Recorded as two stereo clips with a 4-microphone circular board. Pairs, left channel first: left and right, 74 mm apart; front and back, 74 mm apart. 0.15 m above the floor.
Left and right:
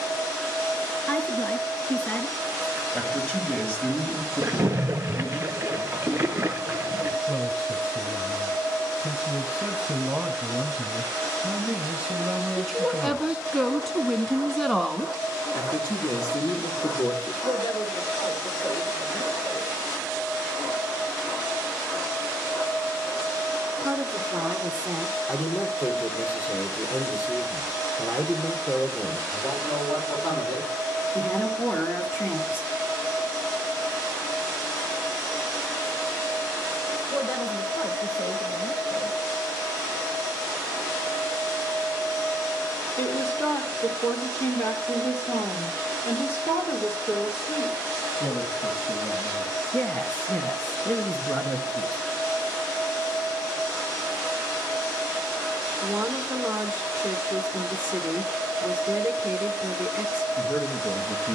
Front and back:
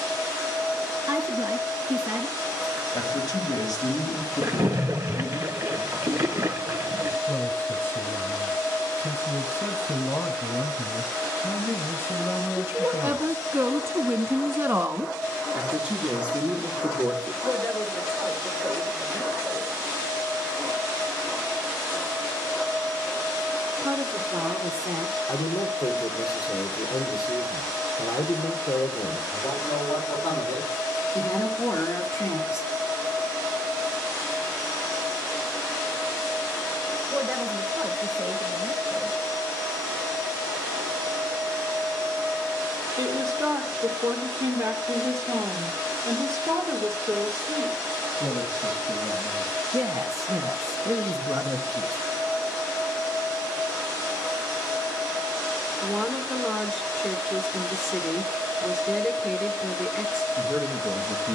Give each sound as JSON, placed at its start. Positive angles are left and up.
{"t": 1.1, "sound": "a woman speaking", "azimuth_deg": 150, "distance_m": 2.5}
{"t": 2.9, "sound": "a man speaking", "azimuth_deg": 20, "distance_m": 4.0}
{"t": 4.4, "sound": "a splash", "azimuth_deg": -140, "distance_m": 1.5}
{"t": 7.3, "sound": "a man speaking", "azimuth_deg": -25, "distance_m": 1.3}
{"t": 12.6, "sound": "a woman speaking", "azimuth_deg": 175, "distance_m": 1.2}
{"t": 15.5, "sound": "a man speaking", "azimuth_deg": 110, "distance_m": 5.0}
{"t": 17.4, "sound": "a woman speaking", "azimuth_deg": 85, "distance_m": 7.0}
{"t": 23.8, "sound": "a woman speaking", "azimuth_deg": -160, "distance_m": 1.6}
{"t": 25.3, "sound": "a man speaking", "azimuth_deg": 30, "distance_m": 3.0}
{"t": 29.3, "sound": "a man speaking", "azimuth_deg": 50, "distance_m": 10.0}
{"t": 31.1, "sound": "a woman speaking", "azimuth_deg": 40, "distance_m": 2.5}
{"t": 37.1, "sound": "a woman speaking", "azimuth_deg": 120, "distance_m": 3.5}
{"t": 43.0, "sound": "a woman speaking", "azimuth_deg": 140, "distance_m": 4.0}
{"t": 48.2, "sound": "a man speaking", "azimuth_deg": 55, "distance_m": 3.5}
{"t": 49.7, "sound": "a man speaking", "azimuth_deg": 155, "distance_m": 2.0}
{"t": 55.8, "sound": "a woman speaking", "azimuth_deg": -105, "distance_m": 1.1}
{"t": 60.4, "sound": "a man speaking", "azimuth_deg": 135, "distance_m": 2.5}